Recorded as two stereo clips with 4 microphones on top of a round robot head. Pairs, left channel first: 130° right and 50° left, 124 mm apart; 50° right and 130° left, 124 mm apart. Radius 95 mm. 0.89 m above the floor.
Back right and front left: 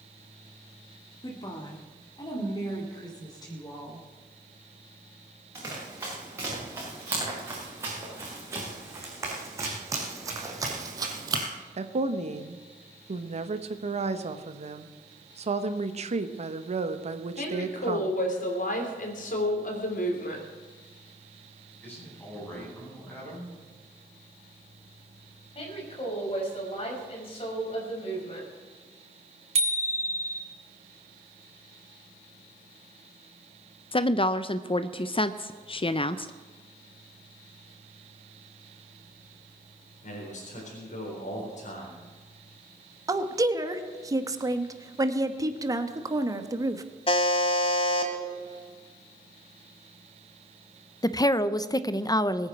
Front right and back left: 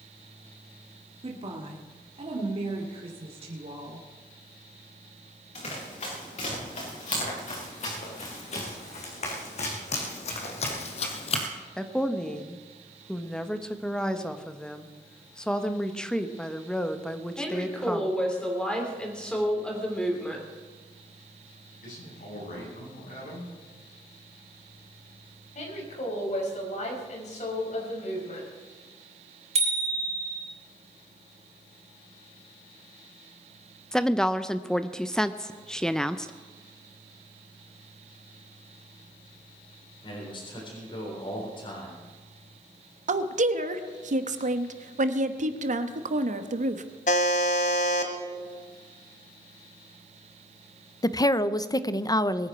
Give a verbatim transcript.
Goodbye, and a Merry Christmas to you all. Eponine, who never her eyes off of them, saw them retreat by the road by which Henry they had come. Cole was the life and soul of the movement. Isn't it all right, Uncle Adam? Henry Cole was the life and soul of the movement. Seven dollars and forty-two cents, she announced. And it was touch and go all the time. Oh dear, he exclaimed when he had peeped around the corner of the roof. The peril was thickening hourly.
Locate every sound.
1.2 s a woman speaking: 175° left, 1.7 m; by 4.0 s 170° left, 3 m
5.5 s running footsteps: 20° right, 8.5 m; by 11.5 s 5° right, 1.7 m
11.8 s a woman speaking: 30° left, 1.2 m
17.4 s a woman speaking: 135° right, 3.5 m
21.8 s a man speaking: 50° right, 8.5 m
25.6 s a woman speaking: 80° right, 5.5 m
29.6 s a bicycle bell: 90° left, 6 m
33.9 s a woman speaking: 135° right, 0.5 m
40.0 s a man speaking: 105° right, 4 m
43.1 s a woman speaking: 115° left, 1.2 m
47.1 s a buzzer: 80° right, 1.2 m
51.0 s a woman speaking: 90° right, 0.7 m